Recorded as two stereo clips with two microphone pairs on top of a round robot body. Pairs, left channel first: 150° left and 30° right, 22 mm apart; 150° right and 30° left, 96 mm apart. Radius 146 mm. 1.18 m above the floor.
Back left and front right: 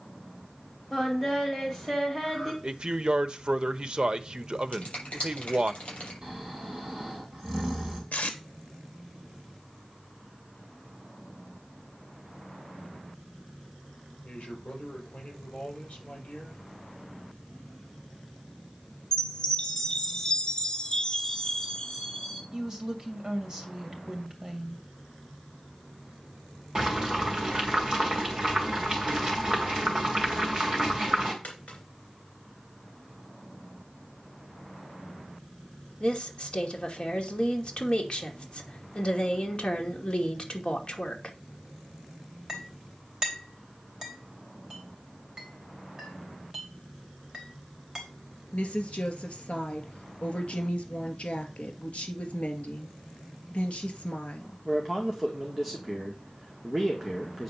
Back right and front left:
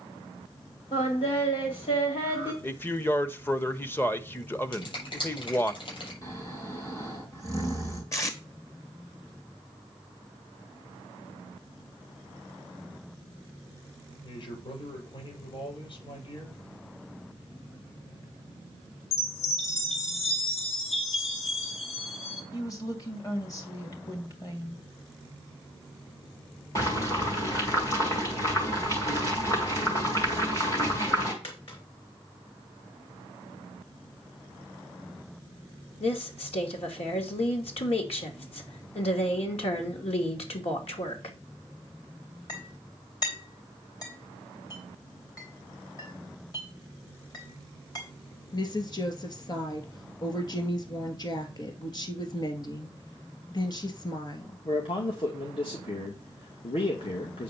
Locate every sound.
0.9 s singing: 115° right, 1.7 m
2.6 s a man speaking: 75° right, 0.8 m
4.7 s a finger snap: straight behind, 6.5 m
6.2 s snoring: 85° right, 2.5 m
8.1 s tape being pulled: 160° left, 1.0 m
14.2 s a man speaking: straight behind, 6.5 m
19.1 s a chime: 150° right, 1.6 m
22.5 s a woman speaking: 95° right, 2.5 m
26.8 s boiling: 90° right, 1.7 m
31.4 s a dropped coin: 175° right, 3 m
36.0 s a woman speaking: 160° right, 2.5 m
42.5 s a clink: 95° right, 3 m
48.5 s a woman speaking: 170° left, 2.5 m
54.6 s a man speaking: 120° right, 1.9 m